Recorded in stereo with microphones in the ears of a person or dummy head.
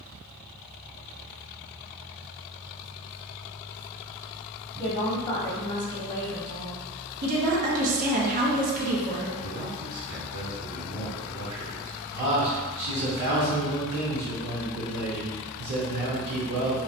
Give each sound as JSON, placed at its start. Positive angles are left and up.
{"t": 4.8, "sound": "a woman speaking", "side_deg": 35, "distance_m": 0.7}
{"t": 7.2, "sound": "a woman speaking", "side_deg": -50, "distance_m": 0.7}
{"t": 9.4, "sound": "a man speaking", "side_deg": -55, "distance_m": 1.8}
{"t": 12.1, "sound": "a man speaking", "side_deg": -55, "distance_m": 0.8}